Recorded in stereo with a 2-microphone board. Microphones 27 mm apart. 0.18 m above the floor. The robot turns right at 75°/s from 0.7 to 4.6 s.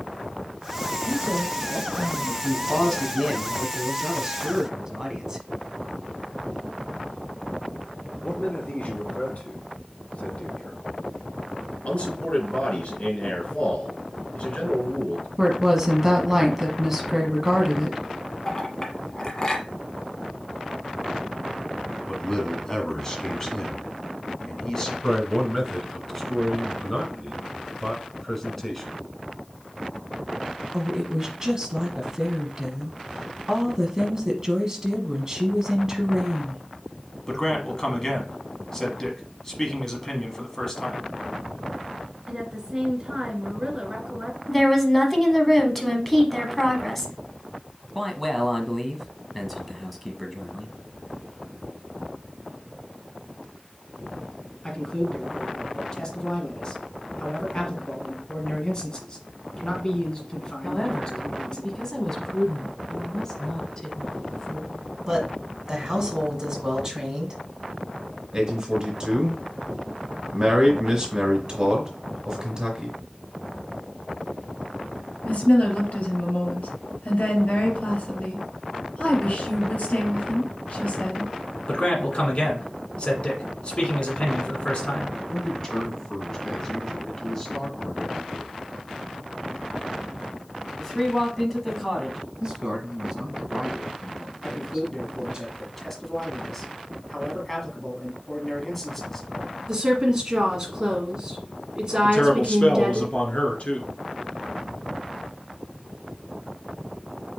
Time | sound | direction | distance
1.1 | a man speaking | 170° right | 1.6 m
2.4 | a man speaking | 25° left (ahead or behind) | 1.1 m
8.2 | a man speaking | 65° left (ahead or behind) | 2.5 m
11.8 | a man speaking | 55° left (ahead or behind) | 2.5 m
15.4 | a woman speaking | 20° right (ahead or behind) | 1.2 m
18.4 | a clink | 25° left (ahead or behind) | 1.2 m
22.1 | a man speaking | 25° left (ahead or behind) | 1.4 m
25.0 | a man speaking | 10° left (ahead or behind) | 1.5 m
30.7 | a woman speaking | 25° right (ahead or behind) | 1.1 m
37.3 | a man speaking | 20° left (ahead or behind) | 1.2 m
42.3 | a woman speaking | 25° right (ahead or behind) | 1.9 m
44.5 | a woman speaking | 5° left (ahead or behind) | 1.1 m
48.0 | a man speaking | centre (ahead or behind) | 1.0 m
54.6 | a man speaking | 30° left (ahead or behind) | 1.9 m
60.6 | a woman speaking | 20° left (ahead or behind) | 1.0 m
65.1 | a woman speaking | 30° right (ahead or behind) | 1.7 m
68.3 | a man speaking | 30° right (ahead or behind) | 2.5 m
75.2 | a woman speaking | 70° left (ahead or behind) | 3 m
81.7 | a man speaking | 50° left (ahead or behind) | 1.9 m
85.3 | a man speaking | 20° left (ahead or behind) | 1.6 m
90.8 | a man speaking | 10° left (ahead or behind) | 1.6 m
92.4 | a man speaking | 35° right (ahead or behind) | 1.5 m
94.4 | a man speaking | 10° left (ahead or behind) | 1.3 m
99.7 | a woman speaking | 35° right (ahead or behind) | 1.8 m
102.0 | a man speaking | 60° left (ahead or behind) | 2 m